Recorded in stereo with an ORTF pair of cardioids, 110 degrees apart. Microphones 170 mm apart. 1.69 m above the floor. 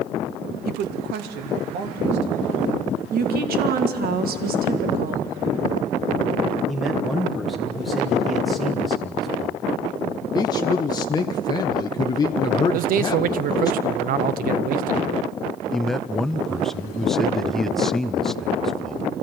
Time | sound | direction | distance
0.7 | a woman speaking | 65° right | 0.7 m
3.1 | a woman speaking | 65° right | 1.8 m
6.7 | a man speaking | straight ahead | 1.4 m
10.3 | a man speaking | 25° left | 0.7 m
12.7 | a man speaking | 60° right | 0.6 m
15.7 | a man speaking | straight ahead | 0.6 m